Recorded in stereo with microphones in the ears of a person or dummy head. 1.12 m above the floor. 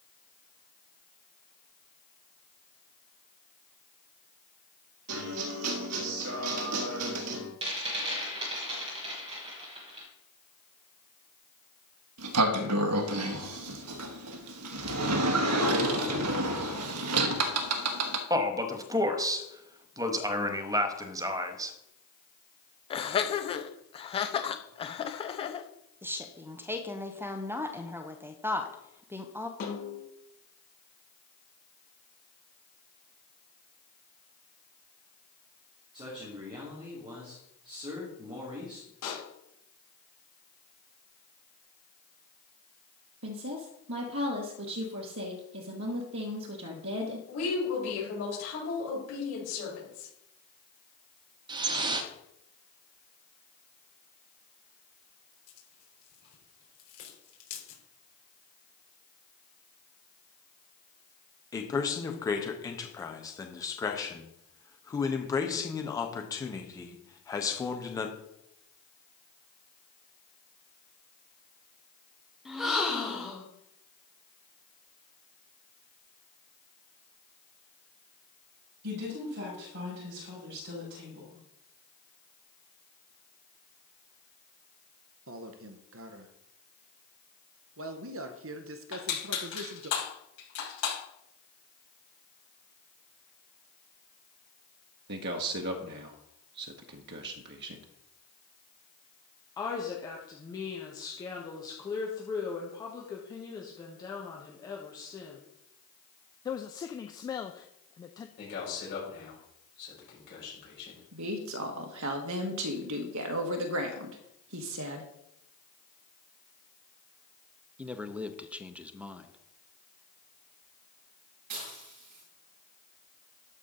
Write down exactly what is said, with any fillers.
Pocket door opening. Oh, but of course. Blood's irony laughed in his eyes. The ship being taken, they found not in her what they thought, being all... Such in reality was Sir Maurice... Princess, my palace, which you forsake, is among the things which are dead. We will be her most humble, obedient servants. A person of greater enterprise than discretion, who in embracing an opportunity has formed an... Un He did in fact find his father still at table. Followed him, Gara. While we are here discussing propositions of... Think I'll sit up now, said the concussion patient. Isaac acted mean and scandalous clear through, and public opinion has been down on him ever since. There was a sickening smell. I think I'll sit up now, said the concussion patient. Beats all how them two do get over the ground, he said. He never lived to change his mind.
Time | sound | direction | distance
5.1 | a guitar | 90° right | 1.6 m
7.6 | a rattle | 25° right (ahead or behind) | 1.3 m
12.2 | a sliding door | 85° right | 1.1 m
18.3 | a man speaking | 15° right (ahead or behind) | 1.0 m
22.9 | laughter | 30° left (ahead or behind) | 0.8 m
26.0 | a woman speaking | 10° right (ahead or behind) | 0.7 m
29.6 | a snare drum | 50° left (ahead or behind) | 4 m
35.9 | a man speaking | 25° right (ahead or behind) | 2.5 m
39.0 | a pop | 75° left (ahead or behind) | 2 m
43.2 | a woman speaking | 65° right (ahead or behind) | 1.0 m
47.3 | a woman speaking | 85° left | 5 m
51.5 | dripping | 20° right (ahead or behind) | 0.8 m
55.5 | tearing paper | 75° left (ahead or behind) | 3.5 m
61.5 | a man speaking | 15° left (ahead or behind) | 1.3 m
72.5 | a gasp | centre (ahead or behind) | 1.3 m
78.8 | a woman speaking | 60° right (ahead or behind) | 5 m
85.3 | a man speaking | 55° right (ahead or behind) | 0.6 m
88.9 | crushing | 70° left (ahead or behind) | 5.5 m
95.1 | a man speaking | 55° right (ahead or behind) | 0.7 m
99.6 | a woman speaking | 20° left (ahead or behind) | 1.2 m
106.5 | a man speaking | 20° left (ahead or behind) | 0.5 m
108.4 | a man speaking | 60° left (ahead or behind) | 4.5 m
111.1 | a woman speaking | 70° right (ahead or behind) | 1.6 m
117.8 | a man speaking | 5° right (ahead or behind) | 0.5 m
121.5 | dishes clattering | 50° right (ahead or behind) | 5.5 m